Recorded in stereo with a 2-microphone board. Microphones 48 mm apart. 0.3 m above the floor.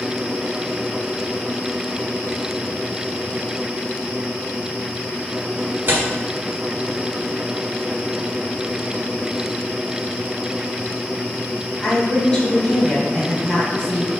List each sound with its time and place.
5.9 s tearing paper: 40° right (ahead or behind), 1.3 m
11.8 s a woman speaking: 20° left (ahead or behind), 2.0 m